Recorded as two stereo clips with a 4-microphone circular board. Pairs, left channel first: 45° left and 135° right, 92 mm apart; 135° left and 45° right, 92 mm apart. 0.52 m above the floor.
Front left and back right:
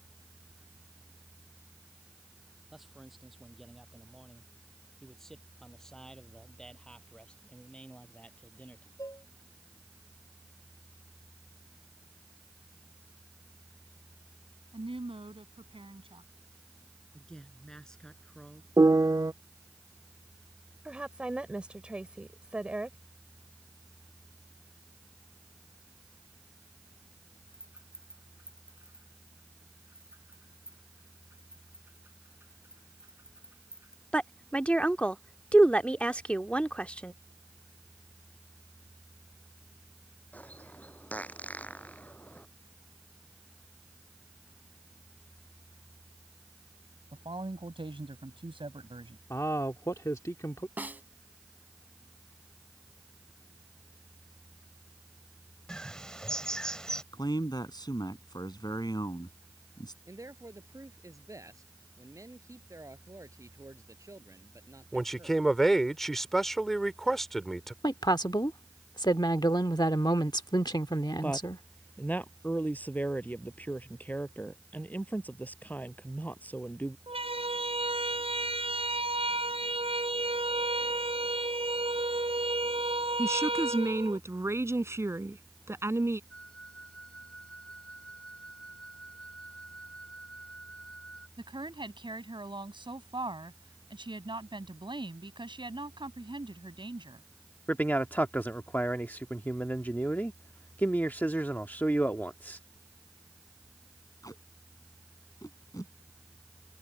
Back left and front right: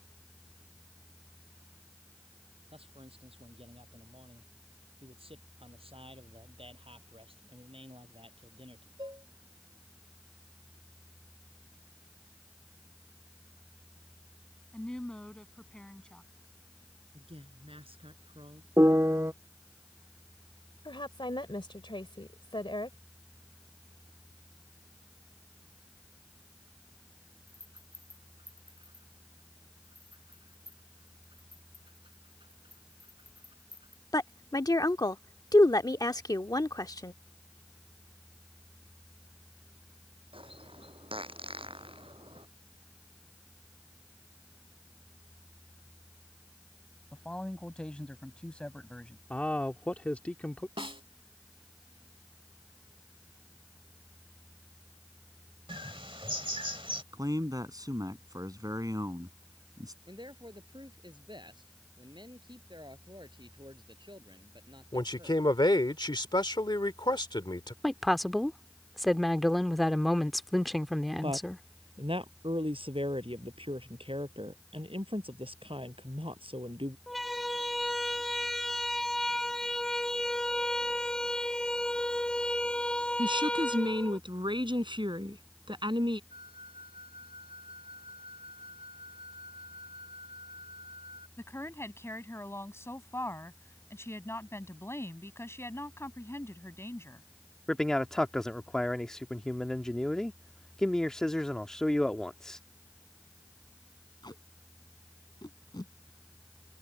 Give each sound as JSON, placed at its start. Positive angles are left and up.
{"t": 2.7, "sound": "a man speaking", "azimuth_deg": -45}
{"t": 9.0, "sound": "dishes clattering", "azimuth_deg": -5}
{"t": 14.7, "sound": "a woman speaking", "azimuth_deg": -145}
{"t": 17.1, "sound": "a woman speaking", "azimuth_deg": -35}
{"t": 18.8, "sound": "a piano", "azimuth_deg": -95}
{"t": 20.9, "sound": "a woman speaking", "azimuth_deg": 150}
{"t": 27.5, "sound": "a rattle", "azimuth_deg": -70}
{"t": 34.1, "sound": "a woman speaking", "azimuth_deg": 120}
{"t": 40.3, "sound": "a bird", "azimuth_deg": -30}
{"t": 47.1, "sound": "a man speaking", "azimuth_deg": -145}
{"t": 49.3, "sound": "a man speaking", "azimuth_deg": 70}
{"t": 50.8, "sound": "a snare drum", "azimuth_deg": -65}
{"t": 55.7, "sound": "a bird", "azimuth_deg": -35}
{"t": 57.1, "sound": "a man speaking", "azimuth_deg": 5}
{"t": 60.1, "sound": "a man speaking", "azimuth_deg": -80}
{"t": 64.9, "sound": "a man speaking", "azimuth_deg": 130}
{"t": 67.8, "sound": "a woman speaking", "azimuth_deg": 45}
{"t": 71.2, "sound": "a woman speaking", "azimuth_deg": -25}
{"t": 77.1, "sound": "a siren", "azimuth_deg": -135}
{"t": 83.2, "sound": "a woman speaking", "azimuth_deg": -75}
{"t": 86.3, "sound": "a flute", "azimuth_deg": -35}
{"t": 91.4, "sound": "a woman speaking", "azimuth_deg": -165}
{"t": 97.7, "sound": "a man speaking", "azimuth_deg": 65}
{"t": 104.2, "sound": "tape being pulled", "azimuth_deg": 95}